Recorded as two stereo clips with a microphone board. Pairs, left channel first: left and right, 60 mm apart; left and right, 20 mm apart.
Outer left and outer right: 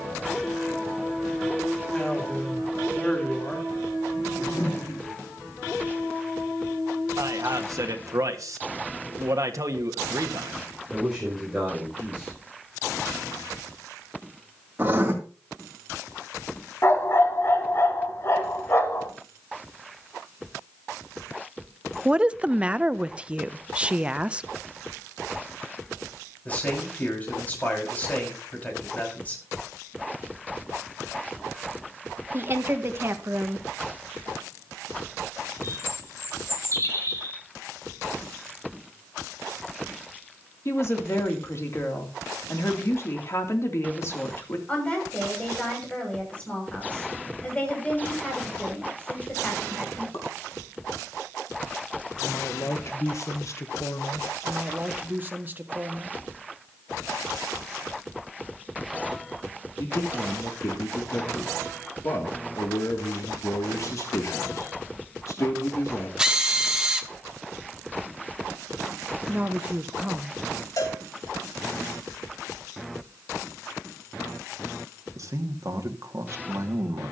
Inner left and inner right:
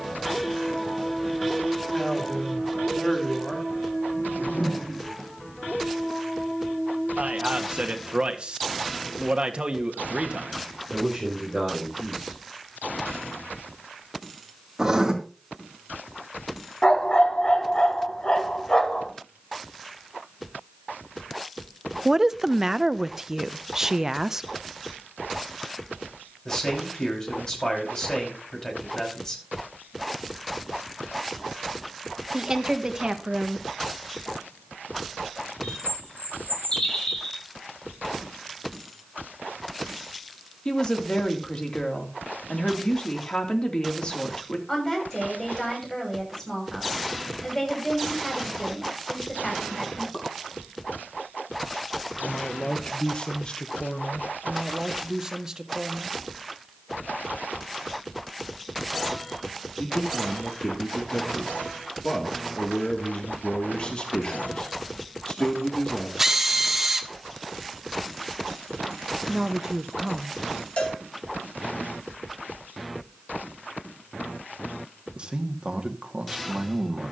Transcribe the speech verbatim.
There you are. I have said it thrice. What I tell you three times. I wish him to die in peace. What is the matter with you? She asked. The same fears that inspired the same protective methods. He entered the camp room. She was a very pretty girl, and her beauty happened to be of a sort which... On that day, they dined early at the small house, as they had been having doing since the captain had come. I might like to do some, Mister Corman. I might like to do some, Mister Corman. You can find that could be protected, but aware of his employer's suspicions, still with his eyes. Now that you have come. The same thought had crossed my own mind.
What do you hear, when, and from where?
1.9 s a man speaking: 15° left (ahead or behind), 3 m
4.2 s a whoosh: 70° left (ahead or behind), 2.5 m
7.2 s a man speaking: 65° right (ahead or behind), 1.5 m
10.9 s a man speaking: 5° right (ahead or behind), 6.5 m
14.8 s writing: 35° right (ahead or behind), 2.5 m
16.8 s a dog barking: 45° left (ahead or behind), 1.8 m
22.1 s a woman speaking: 20° right (ahead or behind), 0.5 m
26.4 s a man speaking: 30° left (ahead or behind), 5 m
32.3 s a woman speaking: 40° right (ahead or behind), 1.4 m
35.6 s a bird: 45° left (ahead or behind), 6 m
40.6 s a woman speaking: 50° left (ahead or behind), 2.5 m
44.7 s a woman speaking: 20° left (ahead or behind), 6.5 m
50.1 s a pop: 75° left (ahead or behind), 4 m
52.2 s a man speaking: 55° left (ahead or behind), 0.9 m
54.4 s a man speaking: 30° right (ahead or behind), 1.5 m
59.8 s a man speaking: 65° left (ahead or behind), 2.5 m
66.2 s a drill: 10° right (ahead or behind), 1.3 m
69.3 s a woman speaking: 25° right (ahead or behind), 0.7 m
70.8 s a cowbell: 75° left (ahead or behind), 4 m
75.2 s a man speaking: 60° right (ahead or behind), 1.8 m